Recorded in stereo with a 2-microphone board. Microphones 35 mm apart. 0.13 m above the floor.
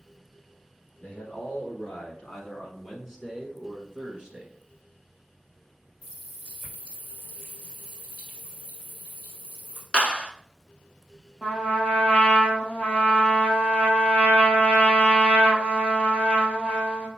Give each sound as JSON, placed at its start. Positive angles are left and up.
{"t": 1.0, "sound": "a man speaking", "side_deg": 45, "distance_m": 1.7}
{"t": 6.0, "sound": "a running tap", "side_deg": 20, "distance_m": 2.5}
{"t": 9.9, "sound": "a clap", "side_deg": 30, "distance_m": 1.0}
{"t": 11.4, "sound": "a trumpet", "side_deg": 30, "distance_m": 1.6}